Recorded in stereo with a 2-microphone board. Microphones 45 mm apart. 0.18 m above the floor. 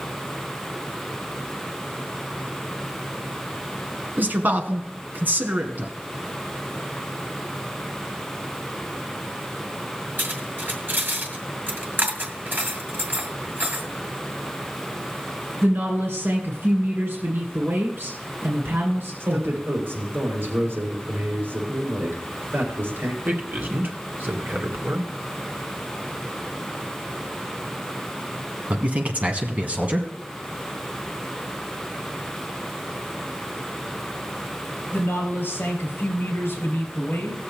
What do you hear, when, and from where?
4.2 s a man speaking: 45° right (ahead or behind), 1.5 m
10.2 s cutlery clinking: 45° right (ahead or behind), 2 m
15.6 s a woman speaking: 55° right (ahead or behind), 2.5 m
19.2 s a man speaking: 55° right (ahead or behind), 4 m
23.2 s a man speaking: 50° right (ahead or behind), 2 m
28.7 s a man speaking: 30° right (ahead or behind), 1.4 m
34.9 s a woman speaking: 55° left (ahead or behind), 4 m